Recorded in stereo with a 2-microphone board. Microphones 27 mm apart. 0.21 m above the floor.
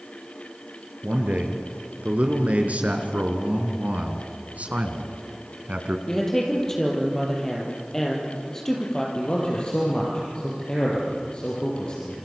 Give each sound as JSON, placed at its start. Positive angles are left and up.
{"t": 1.0, "sound": "a man speaking", "side_deg": -55, "distance_m": 3.5}
{"t": 6.1, "sound": "a woman speaking", "side_deg": 20, "distance_m": 5.5}
{"t": 9.2, "sound": "a man speaking", "side_deg": 40, "distance_m": 5.5}